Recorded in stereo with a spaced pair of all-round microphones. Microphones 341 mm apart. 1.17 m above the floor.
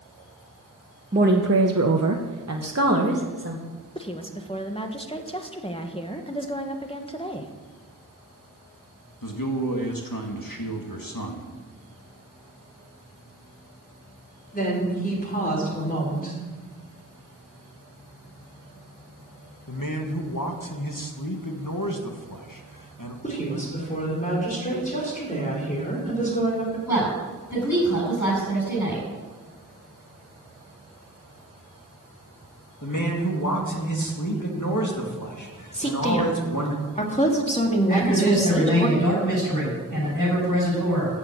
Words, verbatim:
Morning prayers were over, and scholars, some... He was before the magistrates yesterday, I hear, and is going up again today. Miss Gilroy is trying to shield her son. Then he paused for a moment. The man who walks in his sleep ignores the flesh. And he was before the magistrates yesterday, I hear, and is going up again. Well, the Glee Club was last Thursday night. The man who walks in his sleep ignores the flesh. Sit down. Our clothes absorbing records is a lady, dark mystery, and an ever-present horror.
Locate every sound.
1.1 s a woman speaking: 25° right (ahead or behind), 1.0 m; by 3.6 s 35° right (ahead or behind), 2 m
4.0 s a woman speaking: 15° left (ahead or behind), 1.1 m
9.2 s a man speaking: 75° left (ahead or behind), 1.6 m
14.5 s a woman speaking: 25° left (ahead or behind), 4 m
19.7 s a man speaking: 70° left (ahead or behind), 1.4 m
23.2 s a woman speaking: 20° left (ahead or behind), 4 m
26.9 s a woman speaking: 60° left (ahead or behind), 6.5 m
32.8 s a man speaking: 60° left (ahead or behind), 2 m
35.7 s a woman speaking: 20° left (ahead or behind), 1.9 m
37.9 s a man speaking: 65° left (ahead or behind), 5.5 m